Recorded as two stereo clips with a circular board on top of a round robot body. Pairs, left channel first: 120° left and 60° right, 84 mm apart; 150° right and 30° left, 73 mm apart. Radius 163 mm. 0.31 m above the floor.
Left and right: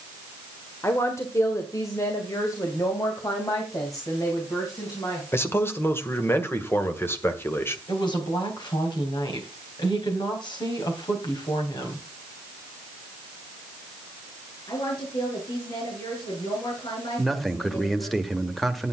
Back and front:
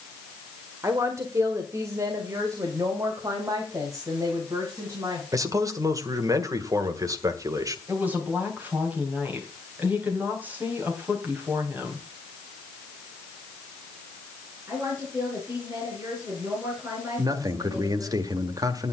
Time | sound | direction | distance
0.8 | a woman speaking | 70° left | 1.6 m
5.3 | a man speaking | 60° left | 2 m
7.9 | a woman speaking | 95° left | 4 m
14.7 | a woman speaking | 85° left | 6.5 m
17.2 | a man speaking | 35° left | 2.0 m